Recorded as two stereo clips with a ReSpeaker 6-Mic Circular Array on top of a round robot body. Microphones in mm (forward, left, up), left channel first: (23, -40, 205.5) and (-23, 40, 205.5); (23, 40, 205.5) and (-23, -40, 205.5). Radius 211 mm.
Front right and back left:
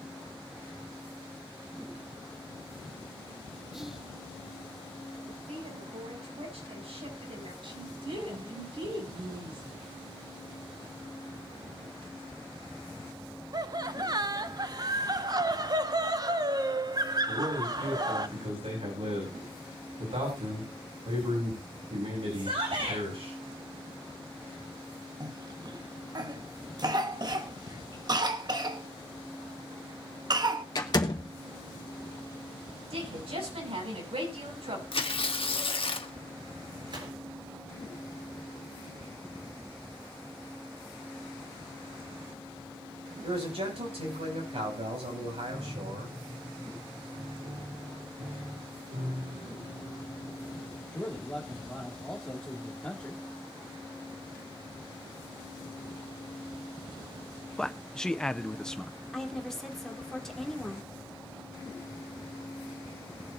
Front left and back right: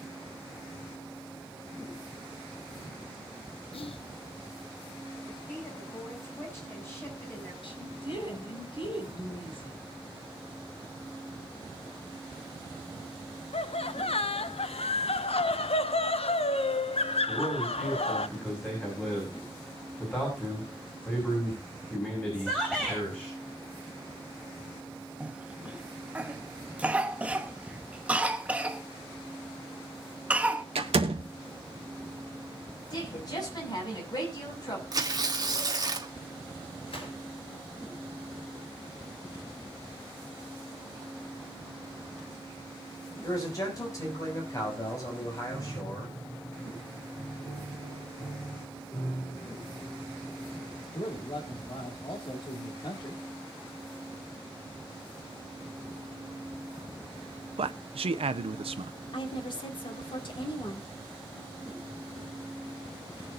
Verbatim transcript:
Because they have lived. Without them, labor and humanity perish. Dick had just been having a great deal of trouble. There is a gentle tinkling of cowbells on the Ohio shore. Really lucky to find all places in the country. But, she added with a smile, I have never said so before to anyone.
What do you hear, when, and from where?
3.7 s whispering: 35° left, 0.7 m
5.3 s a woman speaking: 125° left, 8 m
7.6 s a woman speaking: 90° left, 8 m
13.5 s laughter: 70° left, 0.8 m
17.3 s a man speaking: 135° left, 6 m
22.3 s a shout: 140° left, 4.5 m
25.2 s a cough: 165° left, 1.2 m
30.8 s a door slam: 110° right, 1.4 m
32.9 s a woman speaking: 105° left, 6.5 m
34.9 s tearing paper: 75° right, 1.5 m
36.9 s a gunshot: 85° left, 6.5 m
43.2 s a man speaking: 110° left, 7 m
45.5 s a piano: 135° left, 5 m
50.9 s a man speaking: 20° left, 2.5 m
57.6 s a man speaking: 145° right, 0.5 m
59.1 s a woman speaking: 25° left, 2.5 m